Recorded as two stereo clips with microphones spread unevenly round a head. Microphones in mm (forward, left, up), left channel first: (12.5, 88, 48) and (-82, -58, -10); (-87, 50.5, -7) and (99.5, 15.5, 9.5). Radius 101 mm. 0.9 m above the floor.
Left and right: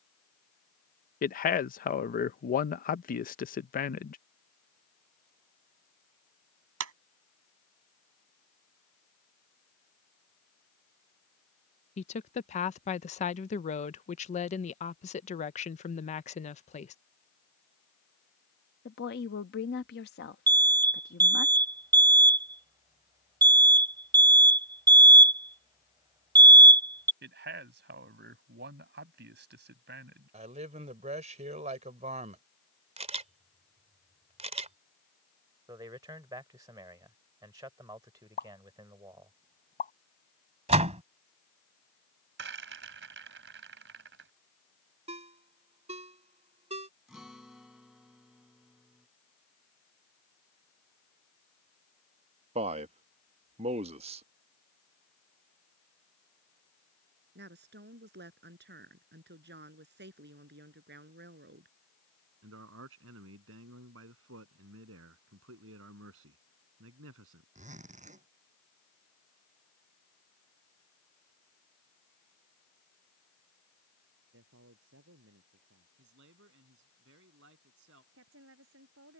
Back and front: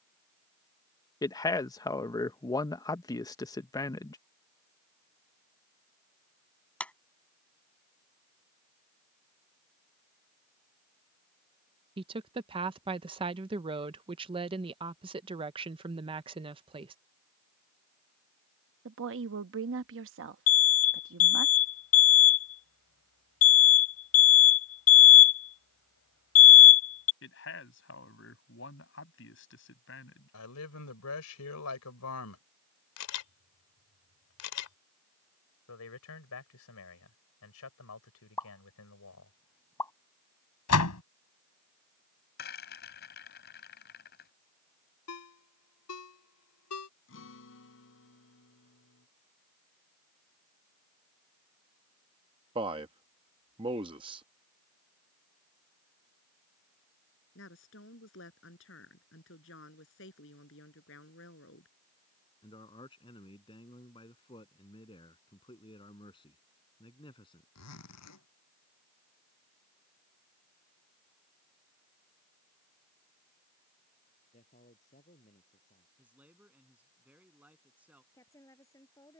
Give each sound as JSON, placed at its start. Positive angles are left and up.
{"t": 1.2, "sound": "a man speaking", "azimuth_deg": 105}
{"t": 6.8, "sound": "a clap", "azimuth_deg": -105}
{"t": 12.0, "sound": "a woman speaking", "azimuth_deg": 15}
{"t": 18.9, "sound": "a woman speaking", "azimuth_deg": 10}
{"t": 20.5, "sound": "an alarm", "azimuth_deg": 165}
{"t": 27.2, "sound": "a man speaking", "azimuth_deg": -150}
{"t": 30.3, "sound": "a man speaking", "azimuth_deg": 180}
{"t": 33.0, "sound": "a camera shutter", "azimuth_deg": 180}
{"t": 35.7, "sound": "a man speaking", "azimuth_deg": 170}
{"t": 38.4, "sound": "a pop", "azimuth_deg": 90}
{"t": 40.7, "sound": "a door slam", "azimuth_deg": 180}
{"t": 42.4, "sound": "a rattle", "azimuth_deg": -145}
{"t": 45.1, "sound": "a ringtone", "azimuth_deg": 180}
{"t": 47.1, "sound": "a guitar", "azimuth_deg": 150}
{"t": 52.5, "sound": "a man speaking", "azimuth_deg": -80}
{"t": 57.4, "sound": "a woman speaking", "azimuth_deg": -150}
{"t": 62.4, "sound": "a man speaking", "azimuth_deg": -120}
{"t": 67.5, "sound": "a zipper", "azimuth_deg": -175}
{"t": 74.3, "sound": "a man speaking", "azimuth_deg": -130}
{"t": 76.0, "sound": "a man speaking", "azimuth_deg": -95}
{"t": 78.1, "sound": "a woman speaking", "azimuth_deg": -115}